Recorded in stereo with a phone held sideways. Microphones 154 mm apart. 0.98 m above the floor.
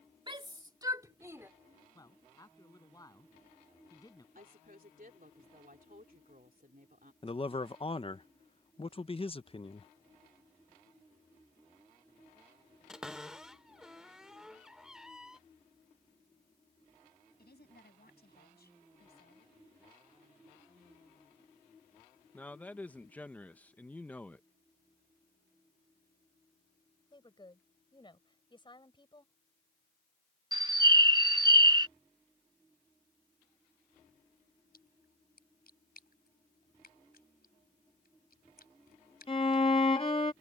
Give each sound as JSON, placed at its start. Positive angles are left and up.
{"t": 0.3, "sound": "a shout", "side_deg": -35}
{"t": 1.9, "sound": "a man speaking", "side_deg": 20}
{"t": 4.3, "sound": "a woman speaking", "side_deg": -65}
{"t": 7.2, "sound": "a man speaking", "side_deg": 35}
{"t": 12.9, "sound": "a cupboard door", "side_deg": -5}
{"t": 17.4, "sound": "a woman speaking", "side_deg": 85}
{"t": 22.3, "sound": "a man speaking", "side_deg": 10}
{"t": 27.1, "sound": "a woman speaking", "side_deg": 30}
{"t": 30.5, "sound": "a bird", "side_deg": -25}
{"t": 34.7, "sound": "a splash", "side_deg": 70}
{"t": 39.3, "sound": "a violin", "side_deg": 35}